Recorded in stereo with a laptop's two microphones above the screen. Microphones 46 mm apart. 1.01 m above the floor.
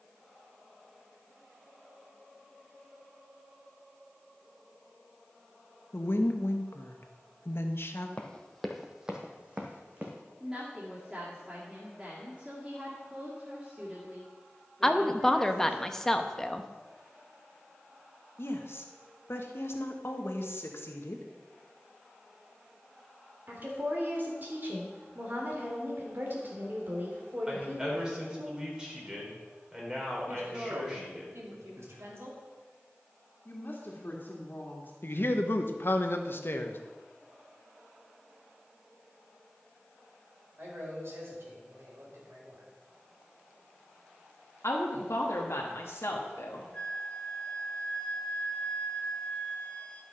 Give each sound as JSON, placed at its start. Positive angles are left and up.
{"t": 5.9, "sound": "a woman speaking", "side_deg": 60, "distance_m": 0.9}
{"t": 8.2, "sound": "running footsteps", "side_deg": 25, "distance_m": 1.3}
{"t": 10.4, "sound": "a woman speaking", "side_deg": -20, "distance_m": 1.8}
{"t": 14.8, "sound": "a woman speaking", "side_deg": 10, "distance_m": 1.0}
{"t": 18.4, "sound": "a woman speaking", "side_deg": 60, "distance_m": 1.2}
{"t": 23.5, "sound": "a woman speaking", "side_deg": -45, "distance_m": 3.0}
{"t": 27.5, "sound": "a woman speaking", "side_deg": -15, "distance_m": 4.0}
{"t": 30.3, "sound": "a woman speaking", "side_deg": -75, "distance_m": 3.0}
{"t": 33.5, "sound": "a woman speaking", "side_deg": 50, "distance_m": 2.0}
{"t": 35.0, "sound": "a man speaking", "side_deg": 55, "distance_m": 1.0}
{"t": 40.6, "sound": "a man speaking", "side_deg": -60, "distance_m": 4.5}
{"t": 44.6, "sound": "a woman speaking", "side_deg": 80, "distance_m": 1.4}
{"t": 46.7, "sound": "a flute", "side_deg": 25, "distance_m": 0.8}